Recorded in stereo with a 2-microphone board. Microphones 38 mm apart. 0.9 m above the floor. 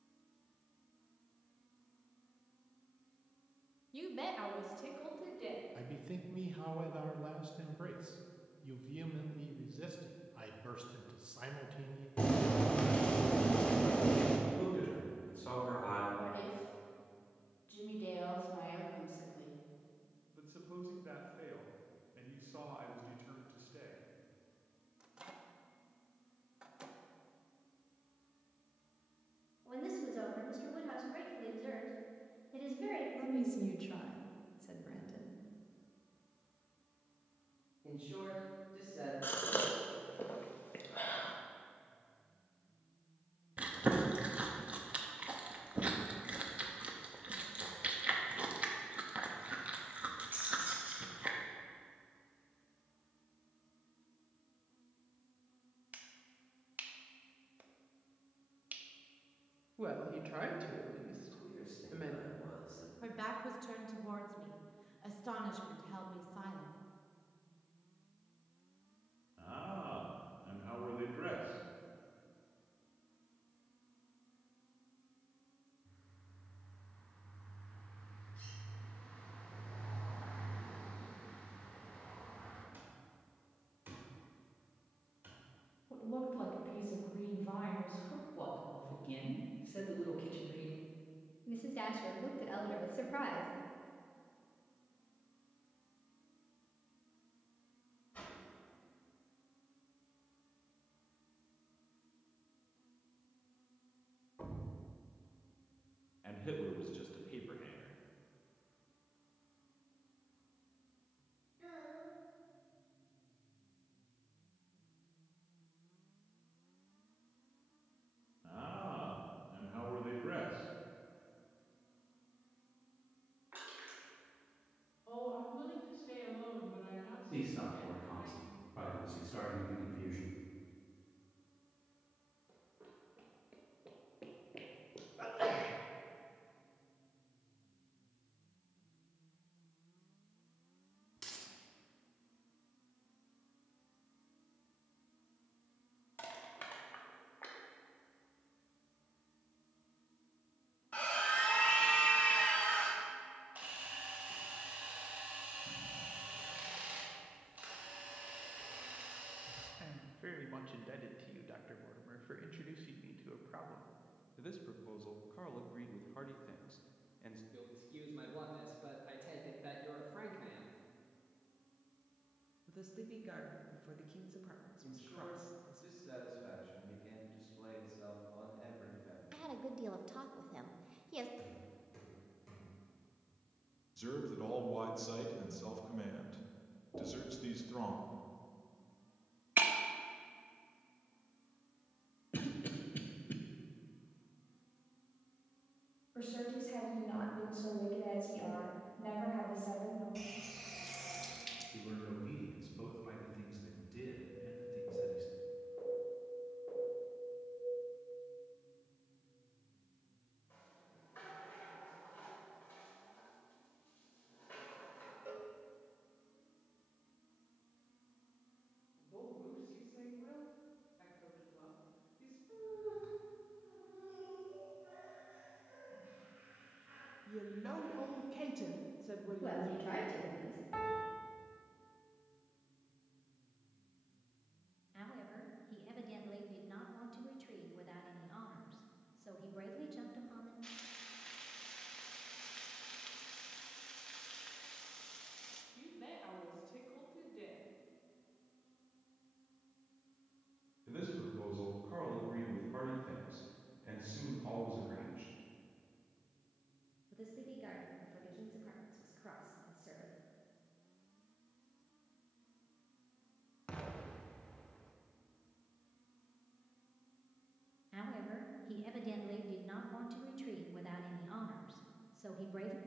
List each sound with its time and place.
3.9 s a woman speaking: centre (ahead or behind), 0.7 m; by 5.7 s 10° right (ahead or behind), 2 m
5.8 s a man speaking: 30° right (ahead or behind), 0.6 m
12.2 s boiling: 35° left (ahead or behind), 1.2 m
14.5 s a man speaking: 50° left (ahead or behind), 2.5 m
16.1 s a woman speaking: 75° left (ahead or behind), 1.2 m
20.3 s a man speaking: 70° right (ahead or behind), 1.1 m
25.0 s a microwave: 25° right (ahead or behind), 0.6 m
29.6 s a woman speaking: 20° right (ahead or behind), 1.9 m
33.2 s a woman speaking: 15° left (ahead or behind), 1.1 m
37.8 s a man speaking: 40° right (ahead or behind), 2.0 m
39.2 s a gasp: 65° left (ahead or behind), 0.6 m
43.6 s chewing: 40° right (ahead or behind), 0.7 m
50.3 s cutlery clinking: 60° right (ahead or behind), 2.5 m
55.9 s a finger snap: 50° right (ahead or behind), 0.5 m
59.8 s a woman speaking: 40° right (ahead or behind), 0.9 m
61.2 s a man speaking: 50° left (ahead or behind), 1.7 m
63.0 s a woman speaking: 10° left (ahead or behind), 0.8 m
69.4 s a man speaking: 65° right (ahead or behind), 1.4 m
75.8 s a bird: 60° left (ahead or behind), 2 m
82.7 s an alarm clock: 75° right (ahead or behind), 1.6 m
85.9 s a woman speaking: 65° left (ahead or behind), 1.2 m
88.3 s a man speaking: 55° left (ahead or behind), 1.5 m
91.5 s a woman speaking: 50° left (ahead or behind), 1.2 m
98.1 s a whoosh: 50° left (ahead or behind), 1.4 m
104.4 s a thud: 45° left (ahead or behind), 0.9 m
106.2 s a man speaking: 35° left (ahead or behind), 1.0 m
111.6 s a child speaking: 20° right (ahead or behind), 2.5 m
118.4 s a man speaking: 50° right (ahead or behind), 0.9 m
123.5 s crushing: 70° right (ahead or behind), 2.5 m
125.1 s a woman speaking: 70° left (ahead or behind), 3 m
127.3 s a man speaking: 10° left (ahead or behind), 2 m
132.5 s running footsteps: 65° right (ahead or behind), 1.9 m; by 135.6 s 40° left (ahead or behind), 2 m
135.2 s a sneeze: 5° right (ahead or behind), 1.1 m
141.2 s a dropped coin: 15° left (ahead or behind), 1.2 m
146.2 s crushing: 60° left (ahead or behind), 1.0 m
150.9 s a scream: 40° left (ahead or behind), 1.1 m
153.6 s a camera shutter: 50° right (ahead or behind), 1.2 m
159.8 s a man speaking: 35° right (ahead or behind), 0.6 m
164.4 s a man speaking: 35° left (ahead or behind), 0.6 m
167.5 s a man speaking: 50° right (ahead or behind), 0.9 m
172.7 s a woman speaking: 25° right (ahead or behind), 0.7 m
174.8 s a man speaking: 5° left (ahead or behind), 2.5 m
179.3 s a woman speaking: 25° right (ahead or behind), 0.5 m
181.4 s knocking: 5° left (ahead or behind), 3 m
184.0 s a man speaking: centre (ahead or behind), 0.9 m
186.9 s knocking: 70° left (ahead or behind), 2 m
189.6 s breaking glass: 70° right (ahead or behind), 0.6 m
192.3 s a cough: 65° left (ahead or behind), 0.7 m
196.2 s a woman speaking: 45° left (ahead or behind), 2 m
200.2 s a running tap: 5° left (ahead or behind), 0.8 m
201.7 s a man speaking: 15° left (ahead or behind), 1.1 m
204.3 s an alarm: 50° right (ahead or behind), 2.5 m
210.5 s a rattle: 80° left, 2 m
215.2 s a cowbell: 85° right, 0.7 m
219.0 s a woman speaking: 75° left (ahead or behind), 2.5 m
222.5 s laughter: 70° right (ahead or behind), 2.5 m
227.3 s a woman speaking: 10° right (ahead or behind), 0.8 m
229.4 s a woman speaking: 65° left (ahead or behind), 0.9 m
230.7 s a piano: 20° left (ahead or behind), 1.0 m
234.9 s a woman speaking: centre (ahead or behind), 1.2 m
240.6 s frying: 25° left (ahead or behind), 0.6 m
245.7 s a woman speaking: 15° left (ahead or behind), 2 m
250.9 s a man speaking: 65° right (ahead or behind), 1.7 m
257.1 s a woman speaking: 25° right (ahead or behind), 0.8 m
263.7 s an explosion: 35° left (ahead or behind), 0.7 m
267.9 s a woman speaking: 10° right (ahead or behind), 0.9 m